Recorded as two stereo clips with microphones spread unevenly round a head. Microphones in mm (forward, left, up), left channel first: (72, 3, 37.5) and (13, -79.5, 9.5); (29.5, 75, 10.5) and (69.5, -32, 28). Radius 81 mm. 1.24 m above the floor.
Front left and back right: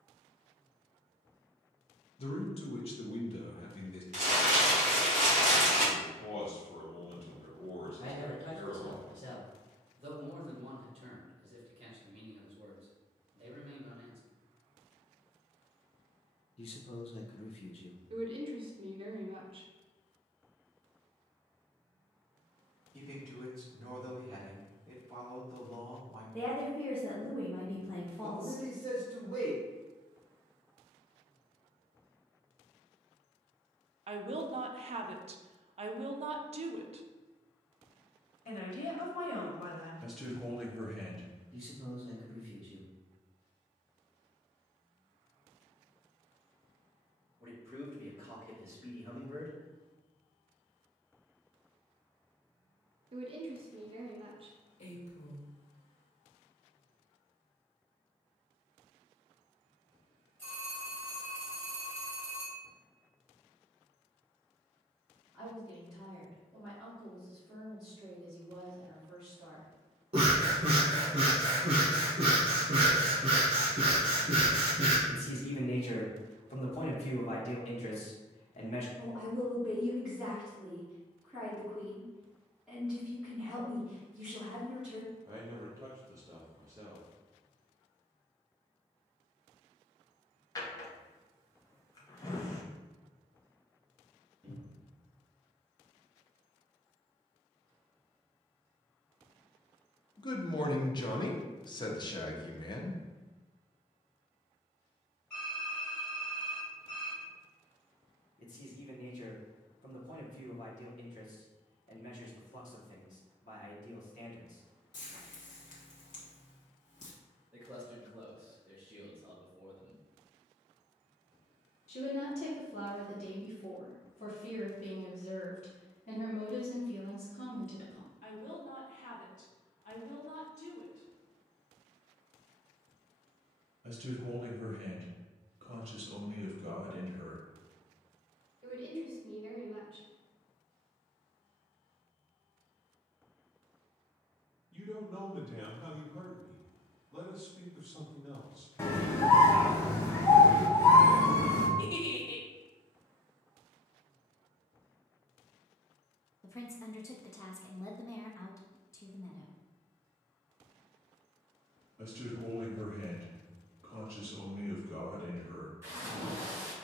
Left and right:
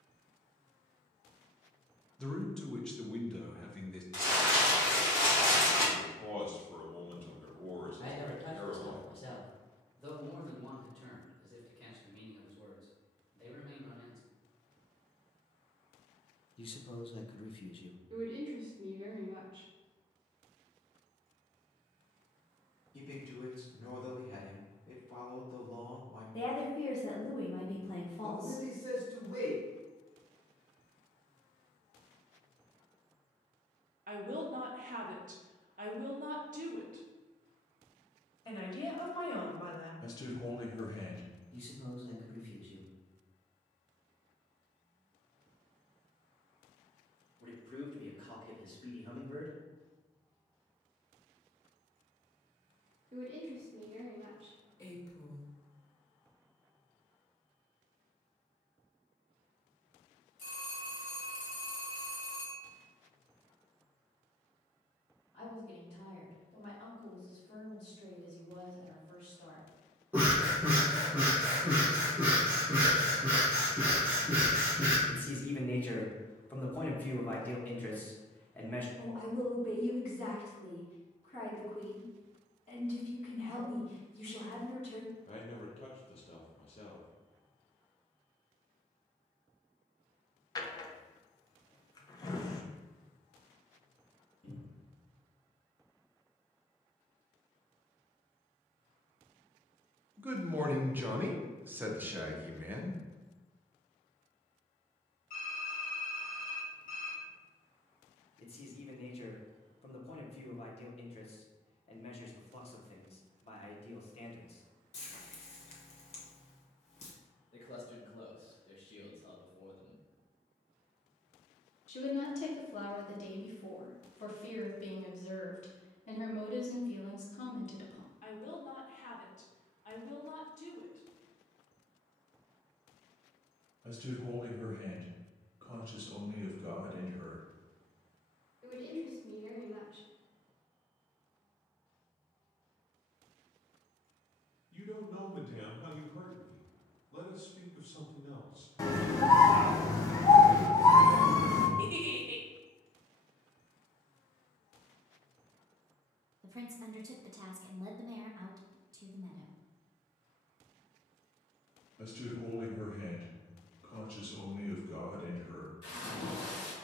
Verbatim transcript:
The room to which the window having this paused for a moment on their oars. I never touched myself myself, though more than one had turned, as if to catch the meaning of his words. They remained unanswered. Do you suppose I could refute you? It would interest me very much. Keeping to its northerly heading, it followed the long white... They had their fears that Louis might be playing false. Louis says to wait. I will not have it. I will not do it. An idea of my own, my lad. I stood holding her hand. You suppose I could refuse you? Would it prove to be a cock-hit, a speedy hummingbird? It would interest me very much. April. I was getting tired, but my uncle was as firm and straight as he was at our first start. It sees even nature from the point of view of ideal interests and measure. Oh, I will obey you exactly, cried the queen. And if you can help me, you shall have in return. I never touched the stuff myself. Good morning, Johnny, said the Shaggy Man. It sees even nature from the point of view of ideal interests and measures the flux of things by ideal standards. They clustered close, their shields held before them. She would not take the flower the day before, for fear of being observed, and her motives and feelings commented upon. I will not have it. I will not do it. I stood holding her hand, conscious only of God and her. It would interest me very much. You don't know, madame, how you hurt me. Let us speak of something else. The prince undertook the task and led the mare out to the meadow. I stood holding her hand, conscious only of God and her.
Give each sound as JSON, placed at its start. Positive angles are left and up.
{"t": 2.2, "sound": "a man speaking", "azimuth_deg": 35, "distance_m": 0.7}
{"t": 4.1, "sound": "crumpling", "azimuth_deg": -175, "distance_m": 1.5}
{"t": 5.9, "sound": "a man speaking", "azimuth_deg": 40, "distance_m": 1.4}
{"t": 8.0, "sound": "a man speaking", "azimuth_deg": 70, "distance_m": 1.1}
{"t": 10.0, "sound": "a man speaking", "azimuth_deg": -165, "distance_m": 1.3}
{"t": 16.6, "sound": "a man speaking", "azimuth_deg": 95, "distance_m": 0.5}
{"t": 18.1, "sound": "a woman speaking", "azimuth_deg": -125, "distance_m": 0.7}
{"t": 22.9, "sound": "a man speaking", "azimuth_deg": 170, "distance_m": 1.9}
{"t": 26.3, "sound": "a woman speaking", "azimuth_deg": 135, "distance_m": 0.7}
{"t": 28.2, "sound": "a man speaking", "azimuth_deg": 155, "distance_m": 2.0}
{"t": 34.1, "sound": "a woman speaking", "azimuth_deg": -100, "distance_m": 0.5}
{"t": 38.5, "sound": "a woman speaking", "azimuth_deg": 60, "distance_m": 1.3}
{"t": 40.0, "sound": "a man speaking", "azimuth_deg": 155, "distance_m": 0.6}
{"t": 41.5, "sound": "a man speaking", "azimuth_deg": 150, "distance_m": 1.5}
{"t": 47.4, "sound": "a man speaking", "azimuth_deg": 165, "distance_m": 1.5}
{"t": 53.1, "sound": "a woman speaking", "azimuth_deg": -120, "distance_m": 0.5}
{"t": 54.8, "sound": "a woman speaking", "azimuth_deg": 45, "distance_m": 1.4}
{"t": 60.4, "sound": "a phone ringing", "azimuth_deg": 130, "distance_m": 1.6}
{"t": 65.3, "sound": "a woman speaking", "azimuth_deg": 155, "distance_m": 1.8}
{"t": 70.1, "sound": "breathing", "azimuth_deg": -150, "distance_m": 0.9}
{"t": 75.1, "sound": "a man speaking", "azimuth_deg": 40, "distance_m": 1.2}
{"t": 79.0, "sound": "a woman speaking", "azimuth_deg": 150, "distance_m": 1.6}
{"t": 85.3, "sound": "a man speaking", "azimuth_deg": 165, "distance_m": 0.5}
{"t": 90.5, "sound": "a drawer", "azimuth_deg": 55, "distance_m": 0.5}
{"t": 94.4, "sound": "a cupboard door", "azimuth_deg": 165, "distance_m": 1.5}
{"t": 100.2, "sound": "a man speaking", "azimuth_deg": 5, "distance_m": 0.8}
{"t": 105.3, "sound": "typing on a keyboard", "azimuth_deg": 140, "distance_m": 1.8}
{"t": 108.4, "sound": "a man speaking", "azimuth_deg": 85, "distance_m": 0.9}
{"t": 114.9, "sound": "frying", "azimuth_deg": 90, "distance_m": 1.1}
{"t": 117.5, "sound": "a man speaking", "azimuth_deg": 155, "distance_m": 0.9}
{"t": 121.9, "sound": "a woman speaking", "azimuth_deg": 100, "distance_m": 0.9}
{"t": 128.2, "sound": "a woman speaking", "azimuth_deg": 100, "distance_m": 1.0}
{"t": 133.8, "sound": "a man speaking", "azimuth_deg": -145, "distance_m": 1.0}
{"t": 138.6, "sound": "a woman speaking", "azimuth_deg": -160, "distance_m": 1.3}
{"t": 144.7, "sound": "a man speaking", "azimuth_deg": 150, "distance_m": 1.3}
{"t": 148.8, "sound": "a scream", "azimuth_deg": 130, "distance_m": 0.6}
{"t": 151.8, "sound": "a giggle", "azimuth_deg": 0, "distance_m": 0.8}
{"t": 156.4, "sound": "a woman speaking", "azimuth_deg": -10, "distance_m": 0.6}
{"t": 162.0, "sound": "a man speaking", "azimuth_deg": 160, "distance_m": 1.8}
{"t": 165.8, "sound": "a splash", "azimuth_deg": 155, "distance_m": 1.1}